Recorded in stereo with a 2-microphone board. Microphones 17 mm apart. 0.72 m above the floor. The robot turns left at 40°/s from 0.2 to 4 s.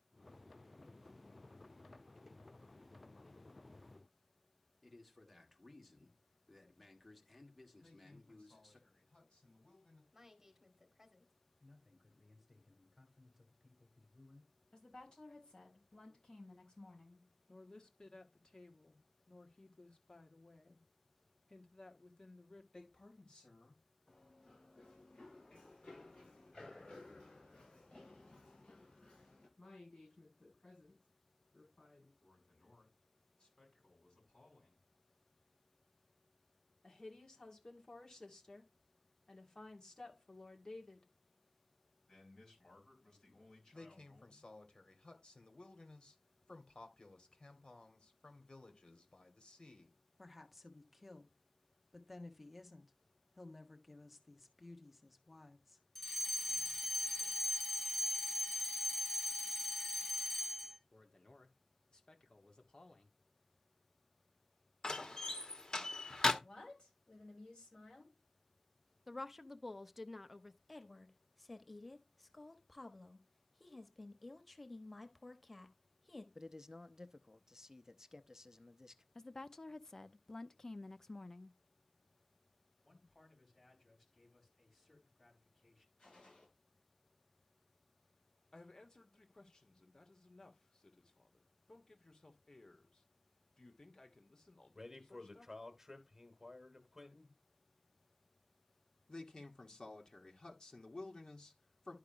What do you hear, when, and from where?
4.8 s a man speaking: 10° left (ahead or behind), 1.8 m
7.8 s a man speaking: 80° left, 7 m
10.1 s a woman speaking: 20° right (ahead or behind), 1.8 m
11.6 s a man speaking: 10° right (ahead or behind), 2.5 m
14.7 s a woman speaking: 55° left (ahead or behind), 4 m
17.5 s a woman speaking: 50° left (ahead or behind), 1.2 m
22.7 s a woman speaking: 65° left (ahead or behind), 3 m
24.1 s running footsteps: 55° left (ahead or behind), 6 m; by 29.5 s 85° left, 7 m
29.6 s a woman speaking: 85° left, 5.5 m
32.2 s a man speaking: 60° left (ahead or behind), 7 m
36.8 s a woman speaking: 40° left (ahead or behind), 2.0 m
42.1 s a man speaking: 40° left (ahead or behind), 4.5 m
43.7 s a man speaking: 65° left (ahead or behind), 1.6 m
50.2 s a woman speaking: 5° right (ahead or behind), 1.1 m
56.0 s a fire alarm: 15° left (ahead or behind), 1.5 m
60.9 s a man speaking: 55° left (ahead or behind), 1.5 m
64.8 s a door slam: 45° left (ahead or behind), 1.0 m
66.4 s a woman speaking: 60° left (ahead or behind), 4.5 m
69.1 s a woman speaking: 10° right (ahead or behind), 0.5 m
70.7 s a woman speaking: centre (ahead or behind), 1.0 m
76.3 s a man speaking: 30° right (ahead or behind), 0.5 m
79.2 s a woman speaking: 30° left (ahead or behind), 0.6 m
82.8 s a man speaking: 20° left (ahead or behind), 3.5 m
86.0 s a gunshot: 75° left (ahead or behind), 7 m
88.5 s a man speaking: 40° left (ahead or behind), 1.3 m
94.8 s a man speaking: 25° right (ahead or behind), 1.3 m
99.1 s a man speaking: 45° left (ahead or behind), 1.3 m